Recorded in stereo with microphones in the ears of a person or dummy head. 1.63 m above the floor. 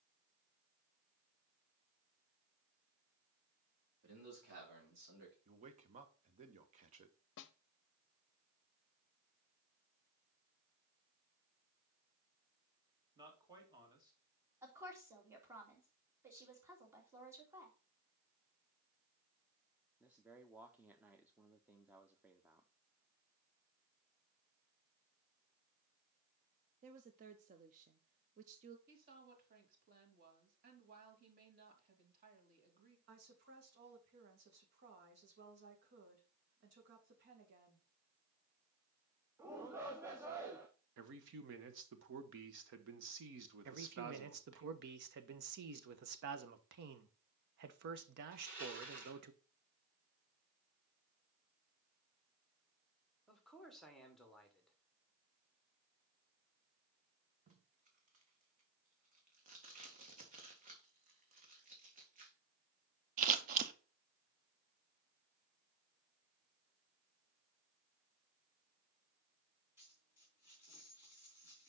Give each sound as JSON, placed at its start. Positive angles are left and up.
{"t": 4.0, "sound": "a man speaking", "side_deg": -50, "distance_m": 3.0}
{"t": 5.5, "sound": "a man speaking", "side_deg": -35, "distance_m": 1.1}
{"t": 7.4, "sound": "a snare drum", "side_deg": 55, "distance_m": 0.6}
{"t": 13.2, "sound": "a man speaking", "side_deg": -20, "distance_m": 1.9}
{"t": 14.6, "sound": "a woman speaking", "side_deg": -15, "distance_m": 2.5}
{"t": 20.0, "sound": "a man speaking", "side_deg": -10, "distance_m": 0.6}
{"t": 26.8, "sound": "a woman speaking", "side_deg": -40, "distance_m": 0.7}
{"t": 28.9, "sound": "a woman speaking", "side_deg": -50, "distance_m": 2.5}
{"t": 33.1, "sound": "a woman speaking", "side_deg": -55, "distance_m": 2.0}
{"t": 39.4, "sound": "a shout", "side_deg": -15, "distance_m": 0.9}
{"t": 41.0, "sound": "a man speaking", "side_deg": -60, "distance_m": 0.9}
{"t": 43.6, "sound": "a man speaking", "side_deg": -55, "distance_m": 1.0}
{"t": 48.3, "sound": "crushing", "side_deg": -50, "distance_m": 4.0}
{"t": 53.3, "sound": "a man speaking", "side_deg": 0, "distance_m": 1.7}
{"t": 57.5, "sound": "tape being pulled", "side_deg": -40, "distance_m": 1.5}
{"t": 63.2, "sound": "scissors", "side_deg": -40, "distance_m": 0.8}
{"t": 69.8, "sound": "a dropped coin", "side_deg": -10, "distance_m": 3.5}